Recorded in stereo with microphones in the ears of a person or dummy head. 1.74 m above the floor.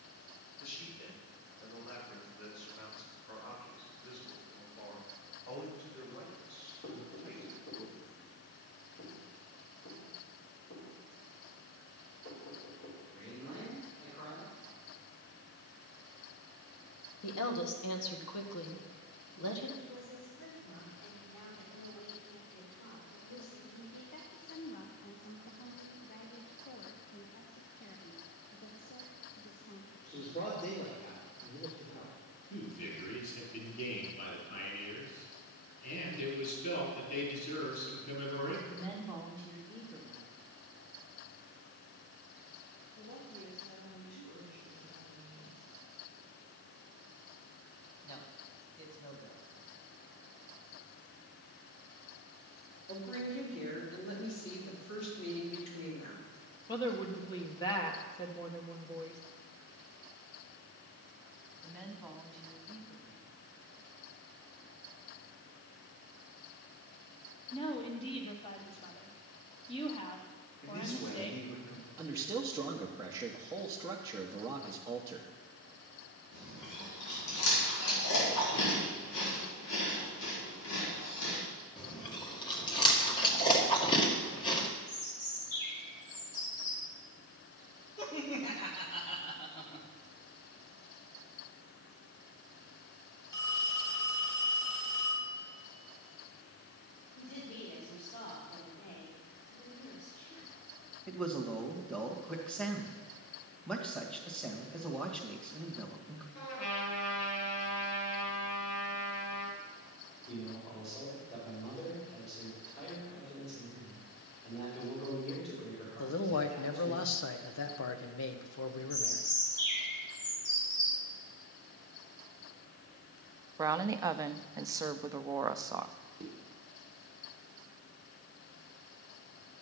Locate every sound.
0.6 s a man speaking: 85° left, 4.5 m; by 7.8 s 55° left (ahead or behind), 9.5 m
6.8 s knocking: 70° left (ahead or behind), 5.5 m
13.1 s a man speaking: 35° left (ahead or behind), 5 m
17.2 s a woman speaking: 75° left (ahead or behind), 1.7 m
19.8 s a woman speaking: 80° left, 5 m
23.9 s a woman speaking: 50° left (ahead or behind), 1.1 m
30.1 s a man speaking: 35° left (ahead or behind), 2.5 m
32.5 s a man speaking: 45° left (ahead or behind), 5 m
38.7 s a woman speaking: 15° left (ahead or behind), 1.5 m
43.0 s a woman speaking: 80° left, 3.5 m
48.0 s a man speaking: 20° left (ahead or behind), 2.5 m
52.9 s a woman speaking: 80° left, 4 m
56.7 s a woman speaking: 25° left (ahead or behind), 1.6 m
61.6 s a woman speaking: 5° left (ahead or behind), 2 m
67.5 s a woman speaking: 30° left (ahead or behind), 1.5 m
70.6 s a man speaking: 60° left (ahead or behind), 4 m
72.0 s a man speaking: 10° right (ahead or behind), 1.2 m
76.3 s chewing: 75° left (ahead or behind), 4 m
81.8 s chewing: 25° left (ahead or behind), 1.8 m
84.9 s a bird: 65° left (ahead or behind), 3.5 m
88.0 s laughter: 35° left (ahead or behind), 2.5 m
93.3 s a phone ringing: 20° left (ahead or behind), 4 m
97.1 s a woman speaking: 40° left (ahead or behind), 3 m
101.1 s a man speaking: 5° left (ahead or behind), 1.9 m
106.3 s a trumpet: 45° left (ahead or behind), 5.5 m
110.3 s a man speaking: 35° left (ahead or behind), 4.5 m
116.0 s a man speaking: 80° left, 1.0 m
118.9 s a bird: 55° left (ahead or behind), 3 m
123.6 s a woman speaking: 15° right (ahead or behind), 0.5 m
126.2 s a zipper: 50° right (ahead or behind), 1.6 m